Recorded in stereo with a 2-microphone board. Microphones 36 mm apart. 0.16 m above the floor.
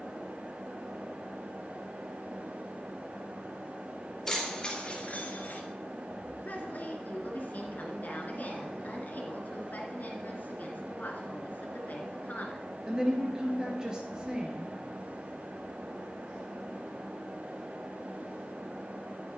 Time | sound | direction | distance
4.3 | keys jangling | 10° left (ahead or behind) | 2.5 m
6.5 | a woman speaking | 50° left (ahead or behind) | 2 m
12.9 | a woman speaking | 20° right (ahead or behind) | 2.5 m